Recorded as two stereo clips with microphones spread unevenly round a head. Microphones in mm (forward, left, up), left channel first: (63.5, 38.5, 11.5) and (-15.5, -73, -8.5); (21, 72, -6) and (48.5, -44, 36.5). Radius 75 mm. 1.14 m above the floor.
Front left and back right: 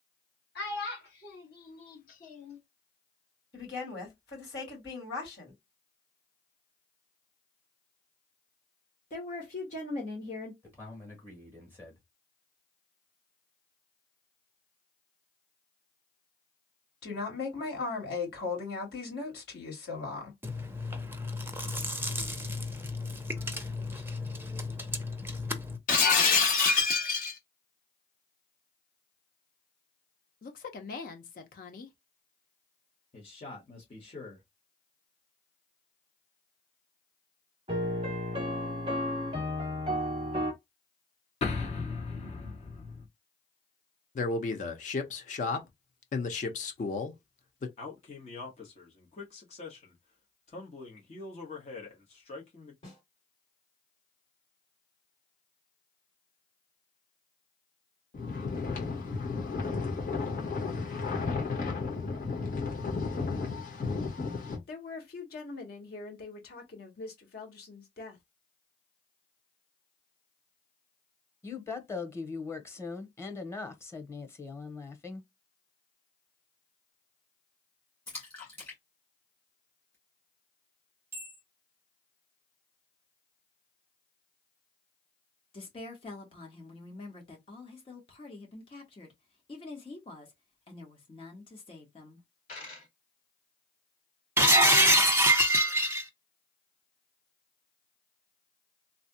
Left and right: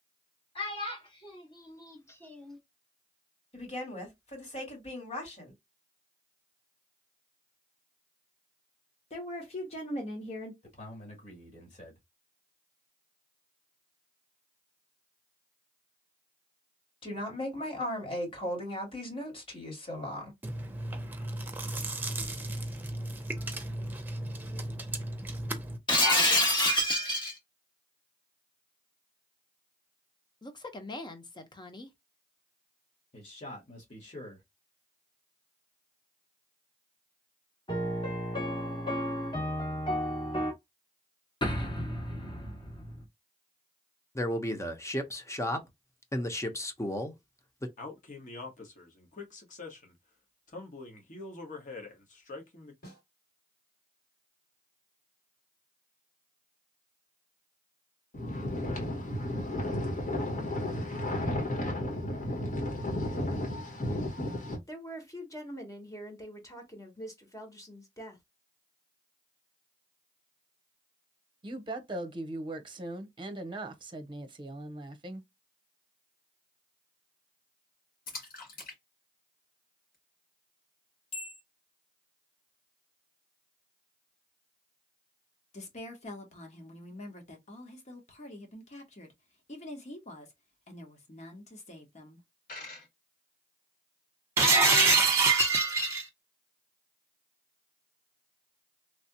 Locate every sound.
0.6 s a child speaking: 60° left, 2 m; by 2.6 s 10° left, 0.7 m
3.5 s a woman speaking: 80° left, 2.5 m
9.1 s a woman speaking: 100° left, 1.2 m
10.6 s a man speaking: 135° left, 1.3 m
17.0 s a woman speaking: 60° left, 2.0 m
20.4 s chewing: 50° right, 0.6 m
25.9 s breaking glass: 45° left, 1.2 m
30.4 s a woman speaking: 80° left, 0.9 m
33.1 s a man speaking: 110° left, 1.3 m
37.7 s a piano: 175° left, 0.7 m
41.4 s an explosion: 45° left, 0.9 m
44.1 s a man speaking: 75° left, 0.8 m
47.8 s a man speaking: 110° left, 1.3 m
52.8 s a snare drum: 105° left, 2 m
58.1 s snoring: 80° left, 1.4 m
64.7 s a woman speaking: 50° left, 1.5 m
71.4 s a woman speaking: 20° right, 0.9 m
78.1 s a splash: 130° left, 2 m
81.1 s a bell: 160° left, 0.6 m
85.5 s a woman speaking: 115° left, 1.2 m
92.5 s a dropped coin: 90° left, 2 m
94.4 s breaking glass: 50° right, 0.8 m